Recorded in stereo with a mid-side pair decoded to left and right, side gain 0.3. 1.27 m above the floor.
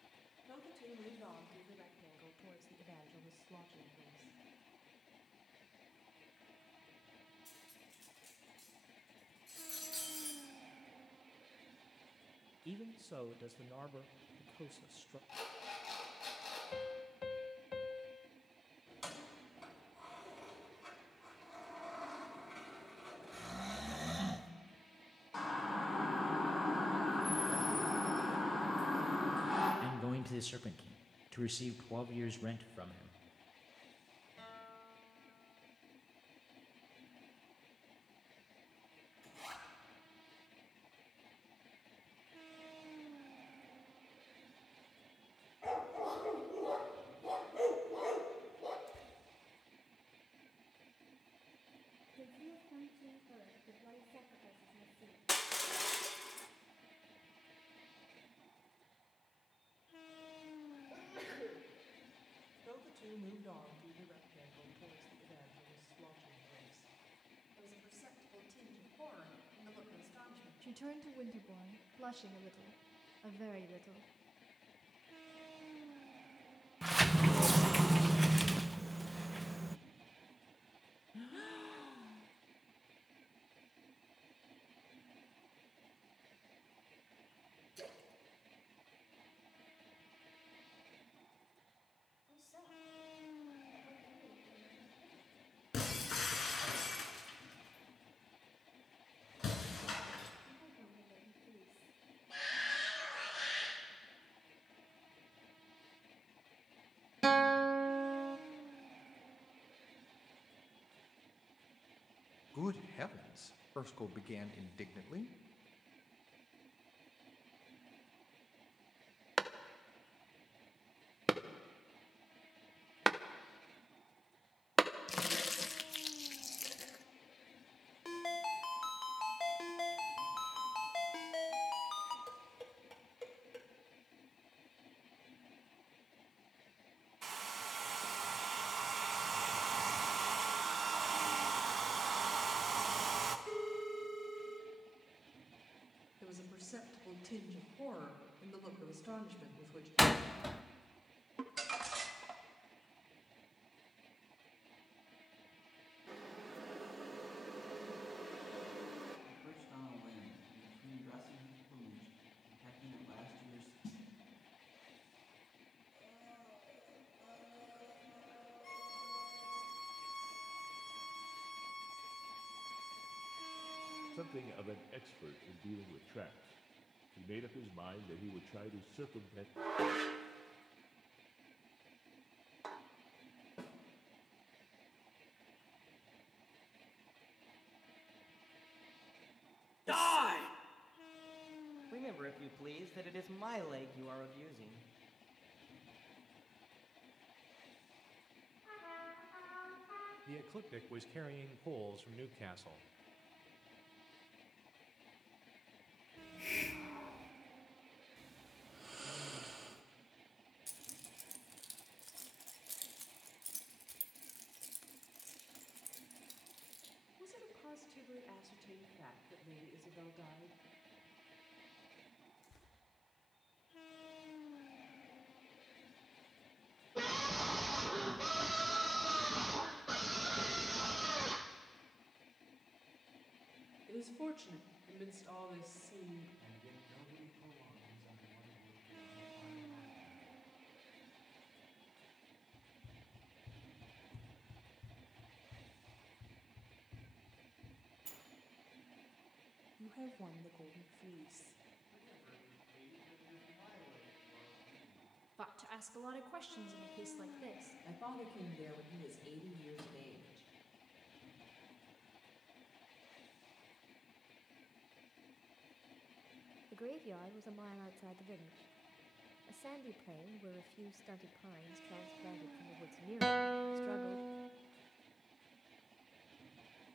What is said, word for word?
Both the two moved on through the rectangle towards the evangelist's lodging place. Even so does the Narber Picosa struck. To the Serpent King to receive twelve years' rent from him. Two moved on through the rectangle towards the evangelist's lodging place. There was a perceptible tinge of horror in the look of astonishment. She turned to Winterbourne, blushing a little, a very little. Good heavens, Erskine began indignantly. Was a perceptible tinge of horror in the look of astonishment with which perched on a limb between dressing his plumage and pecking at last year's something of an expert in dealing with traps. He made up his mind that he would try to circumvent. Die! Remember, if you please, that it is my leg you are abusing. The Ecliptic was carrying poles from Newcastle. Positively ascertained fact that Lady Isabel died. It is fortunate, amidst all this scene, and yet nobody prolongs under one You have won the Golden Fleece. But to ask a lot of questions in a case like this. My father came there when he was eighty years of age. The graveyard was a mile outside the village. A sandy plain where a few stunted pines transplanted from the woods near it struggled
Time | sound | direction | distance
0.5 | a woman speaking | 50° left | 3.5 m
7.5 | cutlery clinking | 10° left | 7.5 m
12.7 | a man speaking | 20° right | 0.8 m
15.3 | an alarm clock | 60° left | 5.5 m
16.7 | a piano | 45° left | 0.7 m
18.9 | keys jangling | 5° right | 7.5 m
23.3 | snoring | 15° right | 1.2 m
25.3 | a siren | 45° left | 7.5 m
29.8 | a man speaking | 5° left | 1.1 m
34.4 | a guitar | 25° left | 6 m
39.2 | a zipper | 5° right | 8 m
45.6 | a dog barking | 20° left | 4 m
48.9 | tearing paper | 55° left | 2.5 m
52.2 | a woman speaking | 45° right | 2.5 m
55.3 | crushing | 10° left | 1.2 m
60.9 | a sneeze | 15° right | 5.5 m
62.6 | a woman speaking | 10° right | 4 m
67.6 | a woman speaking | 5° left | 8.5 m
70.6 | a woman speaking | 40° right | 0.9 m
76.8 | a sliding door | 25° right | 0.5 m
81.1 | a gasp | 25° left | 0.8 m
87.8 | a splash | 35° right | 3.5 m
92.3 | a woman speaking | 35° left | 7 m
95.7 | breaking glass | 65° left | 4 m
100.4 | a woman speaking | 20° left | 5 m
102.3 | a shout | 40° left | 4 m
107.2 | a guitar | 45° right | 2 m
112.5 | a man speaking | 35° left | 1.2 m
119.4 | a clap | 40° right | 0.8 m
125.1 | a crack | 30° left | 0.8 m
128.1 | a ringtone | 35° left | 1.2 m
132.3 | dishes clattering | 5° left | 4 m
137.2 | a hair dryer | 65° right | 1.1 m
143.5 | a phone ringing | straight ahead | 9 m
146.2 | a woman speaking | 5° right | 5.5 m
150.0 | a door slam | straight ahead | 0.9 m
151.4 | crumpling | 50° right | 1.9 m
156.1 | boiling | 40° right | 2.5 m
159.3 | a man speaking | 50° left | 8.5 m
163.8 | a snare drum | 65° left | 3.5 m
165.9 | a blender | 40° left | 7.5 m
168.6 | a violin | 65° left | 7.5 m
174.1 | a man speaking | 20° right | 0.8 m
179.6 | dishes clattering | 50° right | 0.9 m
183.6 | a snare drum | 5° right | 3.5 m
189.9 | a shout | 10° left | 1.5 m
191.9 | a man speaking | 20° right | 1.7 m
198.7 | a trumpet | 55° left | 6.5 m
200.3 | a man speaking | 45° right | 0.9 m
206.2 | a hiss | 30° left | 1.2 m
208.2 | snoring | 45° right | 1.6 m
210.7 | keys jangling | 15° right | 1.4 m
217.2 | a woman speaking | straight ahead | 3 m
222.4 | tearing paper | 65° left | 4 m
226.9 | a scream | 20° right | 1.2 m
233.9 | a woman speaking | 5° right | 3 m
236.4 | a man speaking | 70° right | 3 m
242.5 | running footsteps | 40° left | 4 m
248.1 | a sliding door | 60° right | 2.5 m
249.8 | a woman speaking | 20° right | 1.4 m
251.9 | a man speaking | 60° left | 8.5 m
255.4 | a woman speaking | 55° right | 1.9 m
257.9 | a woman speaking | 35° left | 3.5 m
259.8 | a microwave | straight ahead | 6 m
266.7 | a woman speaking | 30° right | 1.0 m
273.2 | a guitar | 30° right | 1.0 m